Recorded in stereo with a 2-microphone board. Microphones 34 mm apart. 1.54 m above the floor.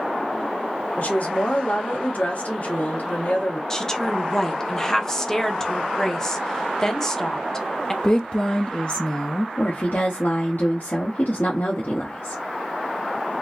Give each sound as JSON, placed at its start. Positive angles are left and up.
{"t": 1.0, "sound": "a woman speaking", "side_deg": 60, "distance_m": 1.8}
{"t": 3.7, "sound": "a woman speaking", "side_deg": 15, "distance_m": 0.7}
{"t": 8.0, "sound": "a woman speaking", "side_deg": 35, "distance_m": 0.5}
{"t": 9.6, "sound": "a woman speaking", "side_deg": 75, "distance_m": 0.9}